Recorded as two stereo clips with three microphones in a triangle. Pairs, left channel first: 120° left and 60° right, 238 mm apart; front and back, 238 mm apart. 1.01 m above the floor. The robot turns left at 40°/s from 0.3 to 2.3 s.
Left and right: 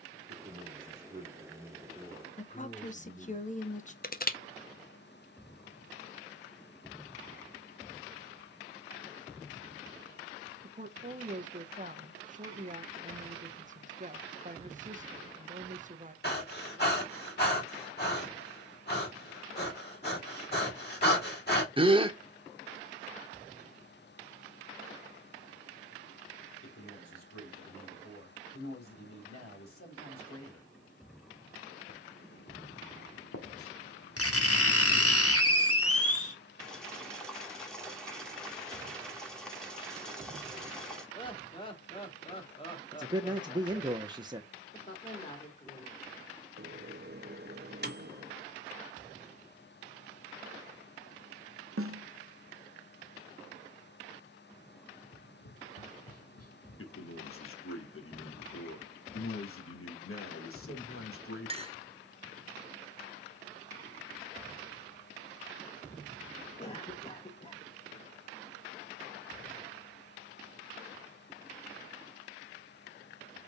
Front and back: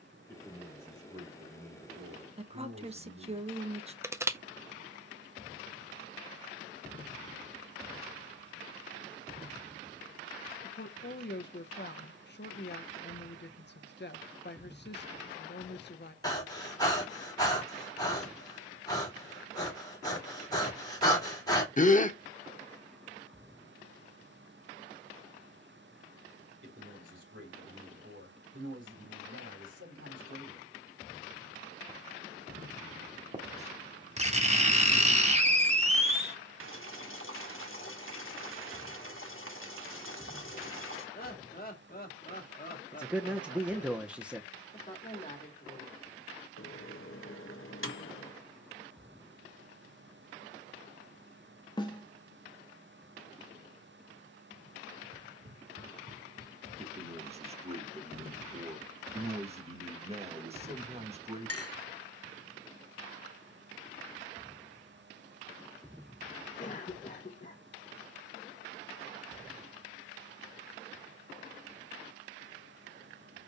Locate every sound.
0.3 s a man speaking: 85° right, 3 m; by 3.4 s 165° right, 3 m
2.4 s a woman speaking: 140° left, 0.8 m
4.0 s crushing: 105° left, 0.6 m
10.6 s a woman speaking: 15° right, 0.8 m
16.2 s breathing: 75° left, 2.5 m
21.8 s a gasp: 15° right, 0.7 m
26.6 s a man speaking: 145° left, 4 m
31.9 s writing: 120° left, 1.2 m
36.6 s boiling: 35° left, 1.4 m
41.1 s laughter: 55° left, 1.8 m
42.9 s a man speaking: 100° right, 0.6 m
44.7 s a woman speaking: 60° left, 2 m
46.6 s a microwave: 20° right, 1.0 m
51.8 s a snare drum: 70° right, 0.7 m
55.0 s tapping: 125° left, 1.3 m
56.8 s a man speaking: 120° left, 1.5 m
61.5 s a clink: straight ahead, 0.6 m
66.6 s a cough: 60° left, 0.9 m